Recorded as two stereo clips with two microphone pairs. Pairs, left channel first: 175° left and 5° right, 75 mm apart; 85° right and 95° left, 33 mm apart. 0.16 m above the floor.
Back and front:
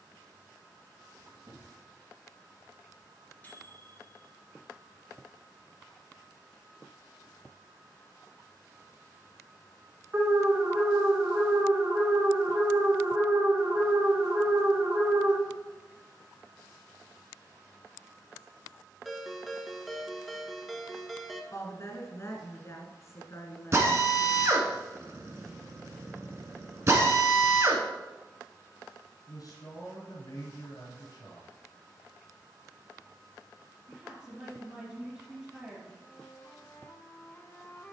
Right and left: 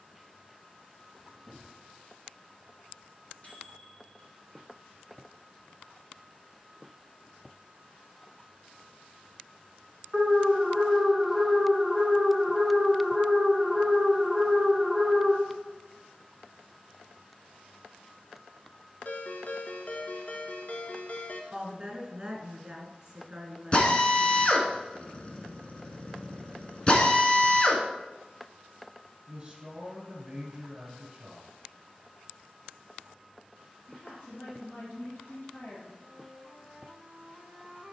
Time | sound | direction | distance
1.2 | a squeak | 45° right | 2.5 m
3.4 | a microwave | 125° right | 3 m
10.1 | an alarm | 20° left | 0.9 m
19.1 | a ringtone | 95° right | 0.9 m
21.5 | a woman speaking | 155° left | 1.9 m
23.7 | a drill | 35° right | 1.2 m
29.3 | a man speaking | 175° left | 2 m
33.9 | a woman speaking | 75° right | 2.5 m
36.0 | a flute | 150° left | 0.9 m